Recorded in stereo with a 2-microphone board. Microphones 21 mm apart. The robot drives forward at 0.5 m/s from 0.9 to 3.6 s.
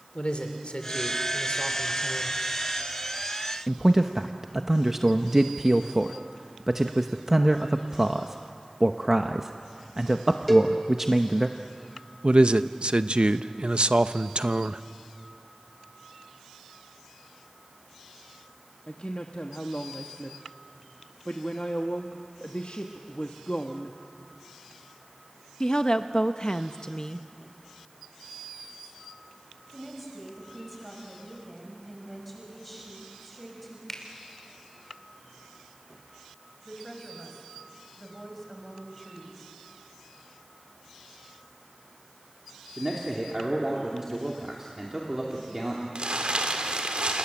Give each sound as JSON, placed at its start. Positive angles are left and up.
{"t": 0.1, "sound": "a man speaking", "side_deg": 65, "distance_m": 3.0}
{"t": 3.7, "sound": "a man speaking", "side_deg": -10, "distance_m": 0.8}
{"t": 10.5, "sound": "a cowbell", "side_deg": -5, "distance_m": 2.5}
{"t": 12.2, "sound": "a man speaking", "side_deg": -55, "distance_m": 0.7}
{"t": 18.9, "sound": "a woman speaking", "side_deg": 75, "distance_m": 1.3}
{"t": 25.6, "sound": "a woman speaking", "side_deg": 45, "distance_m": 0.8}
{"t": 29.7, "sound": "a woman speaking", "side_deg": 0, "distance_m": 5.5}
{"t": 33.9, "sound": "a finger snap", "side_deg": 25, "distance_m": 3.5}
{"t": 36.6, "sound": "a woman speaking", "side_deg": 15, "distance_m": 4.5}
{"t": 42.8, "sound": "a man speaking", "side_deg": -15, "distance_m": 2.5}
{"t": 46.0, "sound": "crumpling", "side_deg": -65, "distance_m": 2.0}